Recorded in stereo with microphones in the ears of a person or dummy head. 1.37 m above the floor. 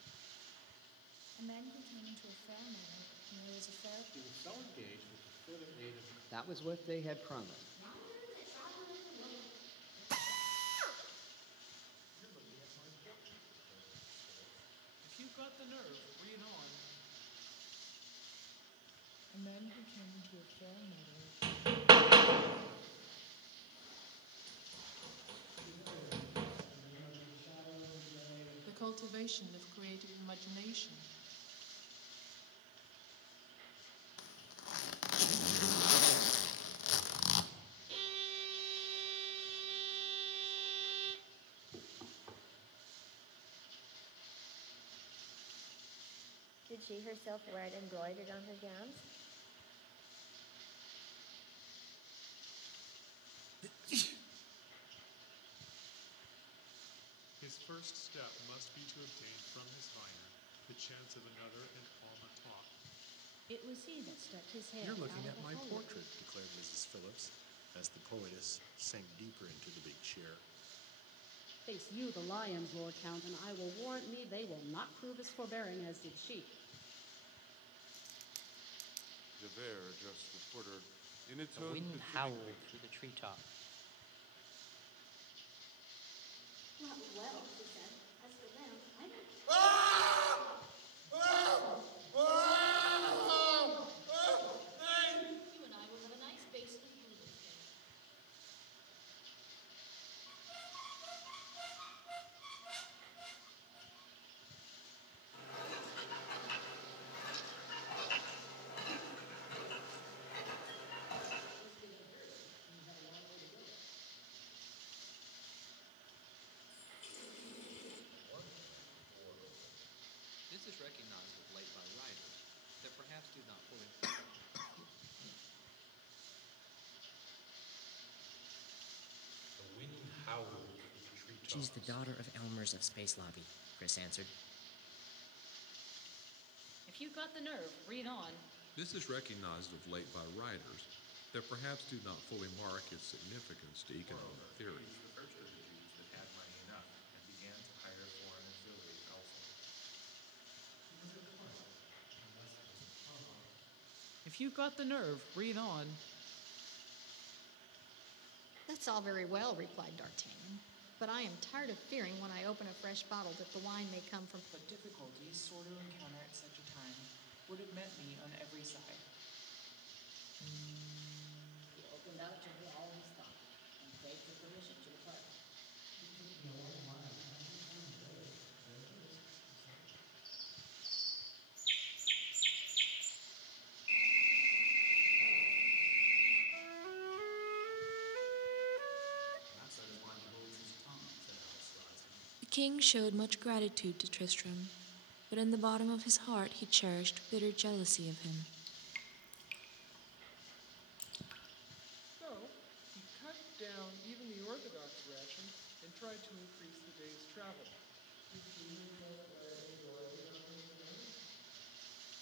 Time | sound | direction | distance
1.4 | a woman speaking | 70° right (ahead or behind) | 2 m
4.1 | a man speaking | 10° left (ahead or behind) | 2.5 m
6.3 | a man speaking | centre (ahead or behind) | 0.9 m
7.8 | a woman speaking | 85° left | 8 m
10.1 | a drill | 55° right (ahead or behind) | 2.0 m
12.2 | a man speaking | 15° left (ahead or behind) | 7 m
15.0 | a woman speaking | 75° right (ahead or behind) | 3 m
19.3 | a woman speaking | 35° left (ahead or behind) | 1.1 m
21.4 | hammering | 25° right (ahead or behind) | 0.8 m
25.6 | a man speaking | 40° left (ahead or behind) | 7 m
28.7 | a woman speaking | 65° right (ahead or behind) | 1.7 m
34.2 | a zipper | 65° left (ahead or behind) | 0.9 m
37.9 | a violin | 35° right (ahead or behind) | 1.0 m
41.7 | knocking | 15° right (ahead or behind) | 2 m
46.7 | a woman speaking | 10° right (ahead or behind) | 1.4 m
53.6 | a sneeze | 50° right (ahead or behind) | 0.7 m
57.4 | a man speaking | 85° left | 1.2 m
63.5 | a woman speaking | 30° right (ahead or behind) | 1.3 m
64.8 | a man speaking | 75° right (ahead or behind) | 1.1 m
71.7 | a woman speaking | 10° left (ahead or behind) | 0.9 m
77.9 | a crack | 45° right (ahead or behind) | 1.3 m
79.4 | a man speaking | 10° right (ahead or behind) | 1.1 m
81.6 | a man speaking | 10° right (ahead or behind) | 1.0 m
86.8 | a woman speaking | centre (ahead or behind) | 4 m
89.5 | a scream | 75° right (ahead or behind) | 6.5 m
95.5 | a woman speaking | 35° right (ahead or behind) | 5.5 m
100.3 | a squeak | centre (ahead or behind) | 1.0 m
105.3 | dishes clattering | 50° left (ahead or behind) | 8 m
111.6 | a man speaking | 35° left (ahead or behind) | 4.5 m
116.7 | a running tap | 40° left (ahead or behind) | 2.5 m
118.1 | a man speaking | 75° right (ahead or behind) | 6 m
120.5 | a man speaking | 50° right (ahead or behind) | 1.6 m
124.0 | a cough | 60° left (ahead or behind) | 1.5 m
129.6 | a man speaking | 50° right (ahead or behind) | 5.5 m
131.5 | a man speaking | 50° left (ahead or behind) | 0.7 m
136.9 | a woman speaking | centre (ahead or behind) | 1.9 m
138.8 | a man speaking | 55° left (ahead or behind) | 0.8 m
144.1 | a man speaking | 70° left (ahead or behind) | 3 m
150.9 | a man speaking | 75° left (ahead or behind) | 7.5 m
154.2 | a woman speaking | 80° right | 0.5 m
158.7 | a woman speaking | 55° right (ahead or behind) | 1.1 m
164.5 | a woman speaking | 15° right (ahead or behind) | 2.5 m
170.4 | a guitar | 30° left (ahead or behind) | 7 m
171.8 | a man speaking | 20° right (ahead or behind) | 4.5 m
176.0 | a man speaking | 35° left (ahead or behind) | 9 m
180.2 | a bird | 10° left (ahead or behind) | 9.5 m
183.9 | an alarm | 30° left (ahead or behind) | 6 m
186.5 | a flute | 50° right (ahead or behind) | 0.7 m
189.5 | a man speaking | 60° left (ahead or behind) | 5 m
192.4 | a woman speaking | 55° right (ahead or behind) | 0.6 m
198.7 | dripping | 5° left (ahead or behind) | 0.8 m
202.2 | a woman speaking | 5° left (ahead or behind) | 2 m
208.3 | a woman speaking | 35° left (ahead or behind) | 7.5 m